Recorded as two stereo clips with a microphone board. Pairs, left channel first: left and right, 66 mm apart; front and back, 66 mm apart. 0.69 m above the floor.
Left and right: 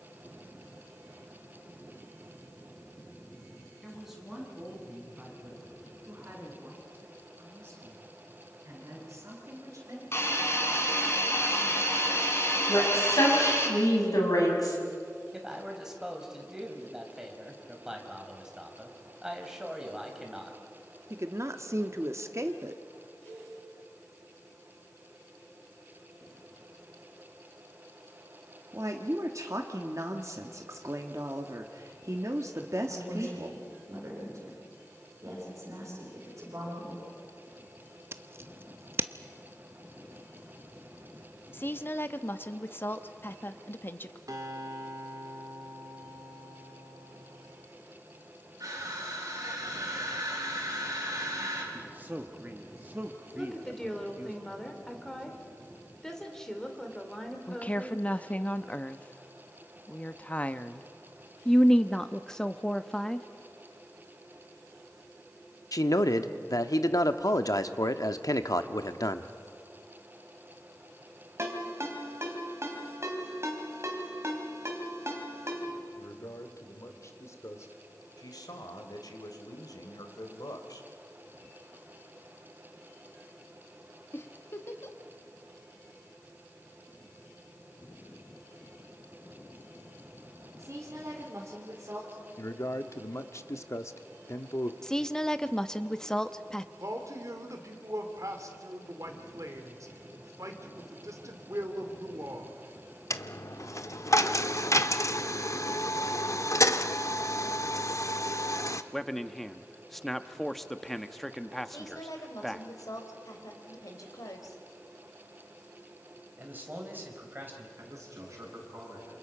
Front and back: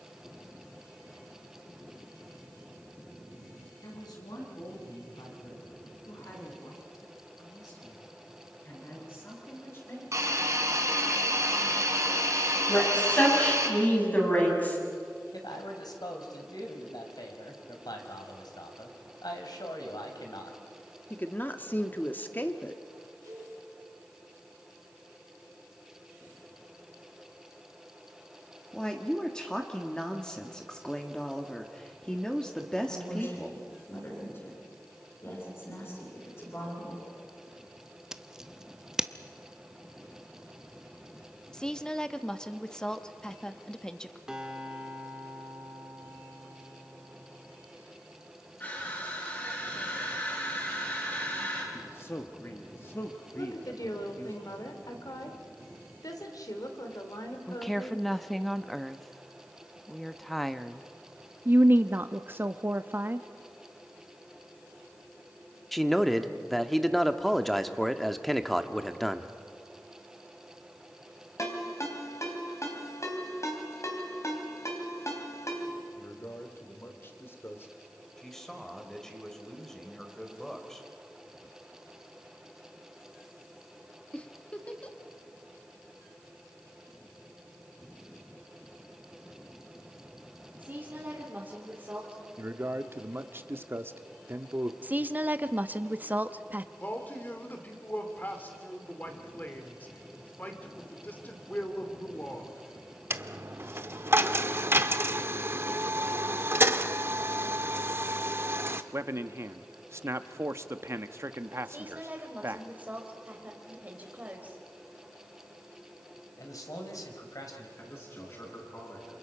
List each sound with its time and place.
3.8 s a woman speaking: straight ahead, 6 m; by 10.0 s 50° right, 10.5 m
10.1 s a hiss: 140° left, 3 m
12.7 s a woman speaking: 65° left, 5.5 m
15.3 s a man speaking: 10° right, 3.5 m
21.1 s a woman speaking: 60° right, 1.3 m
23.3 s a cowbell: 150° left, 6.5 m
28.7 s a woman speaking: 75° right, 1.3 m
32.9 s a woman speaking: 50° right, 9.5 m
38.1 s scissors: 105° right, 0.7 m
41.5 s a woman speaking: 70° left, 0.8 m
44.3 s a guitar: 100° right, 2.0 m
48.6 s crushing: 60° right, 6.5 m
51.7 s a man speaking: 40° right, 1.0 m
53.4 s a woman speaking: 10° left, 3 m
57.5 s a woman speaking: 85° left, 0.6 m
61.5 s a woman speaking: 165° left, 0.5 m
65.7 s a man speaking: 85° left, 1.0 m
71.4 s a ringtone: 45° right, 3.5 m
76.0 s a man speaking: 50° left, 2.0 m
78.2 s a man speaking: 85° left, 3 m
84.1 s a giggle: 65° left, 1.3 m
90.6 s a woman speaking: 120° right, 2.5 m
92.4 s a man speaking: 130° left, 1.1 m
94.8 s a woman speaking: 160° left, 0.6 m
96.8 s a man speaking: 60° right, 2.5 m
103.1 s a dropped coin: 130° left, 0.7 m
108.9 s a man speaking: 175° left, 0.8 m
111.7 s a woman speaking: 115° left, 3 m
116.4 s a man speaking: 30° right, 3.5 m
117.8 s a man speaking: 50° right, 8.5 m